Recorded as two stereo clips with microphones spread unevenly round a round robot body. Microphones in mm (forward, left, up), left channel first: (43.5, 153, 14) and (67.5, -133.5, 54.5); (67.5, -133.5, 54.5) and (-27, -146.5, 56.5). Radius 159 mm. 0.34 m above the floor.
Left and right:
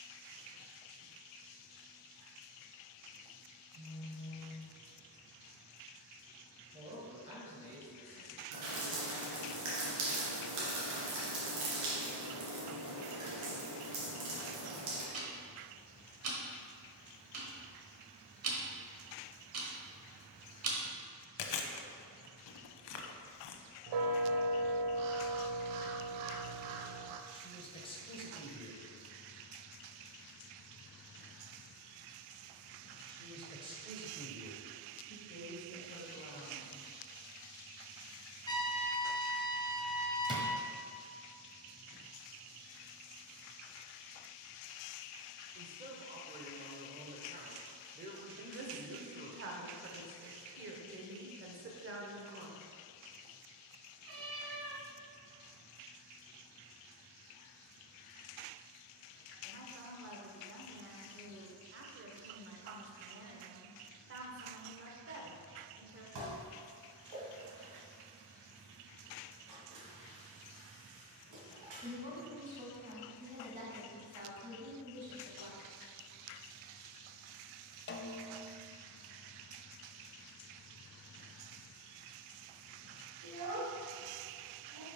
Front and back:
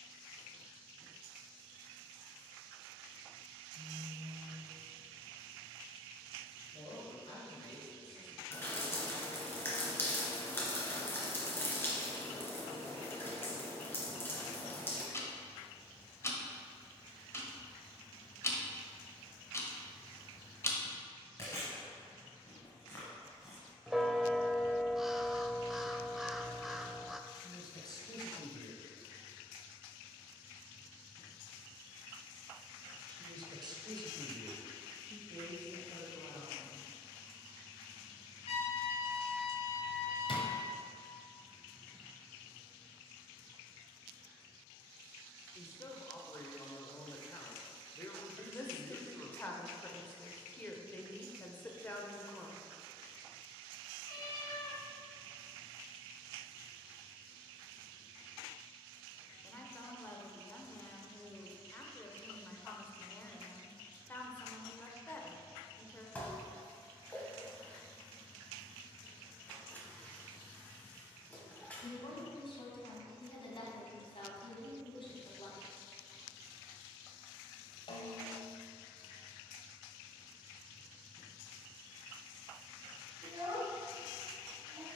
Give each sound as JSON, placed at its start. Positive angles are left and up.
{"t": 3.8, "sound": "a phone buzzing", "azimuth_deg": -75, "distance_m": 2.5}
{"t": 6.7, "sound": "a man speaking", "azimuth_deg": -15, "distance_m": 1.8}
{"t": 8.5, "sound": "dripping", "azimuth_deg": -60, "distance_m": 2.5}
{"t": 15.1, "sound": "ticking", "azimuth_deg": -50, "distance_m": 1.5}
{"t": 21.4, "sound": "chewing", "azimuth_deg": 80, "distance_m": 0.8}
{"t": 23.9, "sound": "a bell", "azimuth_deg": -85, "distance_m": 0.7}
{"t": 27.3, "sound": "a man speaking", "azimuth_deg": 35, "distance_m": 1.5}
{"t": 33.0, "sound": "a man speaking", "azimuth_deg": -160, "distance_m": 1.4}
{"t": 35.1, "sound": "a woman speaking", "azimuth_deg": 50, "distance_m": 1.7}
{"t": 38.5, "sound": "a trumpet", "azimuth_deg": 20, "distance_m": 1.0}
{"t": 40.3, "sound": "a drawer", "azimuth_deg": -5, "distance_m": 1.3}
{"t": 45.5, "sound": "a man speaking", "azimuth_deg": -30, "distance_m": 1.2}
{"t": 48.4, "sound": "a woman speaking", "azimuth_deg": -55, "distance_m": 1.3}
{"t": 54.0, "sound": "a cat meowing", "azimuth_deg": -40, "distance_m": 2.0}
{"t": 59.4, "sound": "a woman speaking", "azimuth_deg": -50, "distance_m": 1.2}
{"t": 66.2, "sound": "dishes clattering", "azimuth_deg": -65, "distance_m": 1.9}
{"t": 71.8, "sound": "a woman speaking", "azimuth_deg": -20, "distance_m": 2.5}
{"t": 77.9, "sound": "a snare drum", "azimuth_deg": 45, "distance_m": 0.7}
{"t": 83.2, "sound": "a child speaking", "azimuth_deg": -120, "distance_m": 1.8}